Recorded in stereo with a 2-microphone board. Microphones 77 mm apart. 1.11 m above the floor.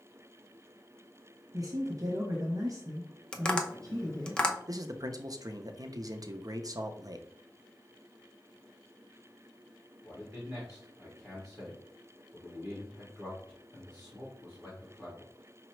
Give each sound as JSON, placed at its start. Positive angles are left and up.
{"t": 1.5, "sound": "a man speaking", "side_deg": -45, "distance_m": 1.0}
{"t": 3.3, "sound": "tapping", "side_deg": 10, "distance_m": 0.6}
{"t": 4.7, "sound": "a man speaking", "side_deg": -50, "distance_m": 0.5}
{"t": 10.0, "sound": "a man speaking", "side_deg": 0, "distance_m": 1.4}